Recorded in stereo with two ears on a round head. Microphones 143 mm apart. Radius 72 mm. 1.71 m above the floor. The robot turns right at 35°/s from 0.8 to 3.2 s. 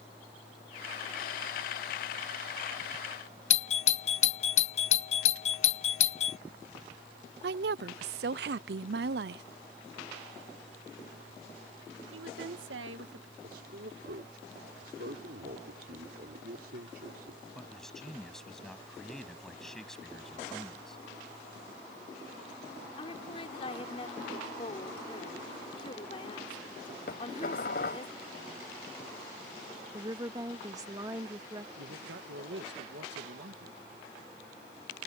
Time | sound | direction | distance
3.5 | a doorbell | 40° left (ahead or behind) | ?
7.4 | a woman speaking | 70° right (ahead or behind) | ?
12.1 | a woman speaking | 90° right | ?
13.4 | a man speaking | 70° right (ahead or behind) | ?
17.6 | a man speaking | 5° left (ahead or behind) | ?
23.0 | a woman speaking | 35° left (ahead or behind) | ?
27.1 | dishes clattering | 60° left (ahead or behind) | ?
29.9 | a woman speaking | 25° right (ahead or behind) | ?
31.8 | a man speaking | 80° right | ?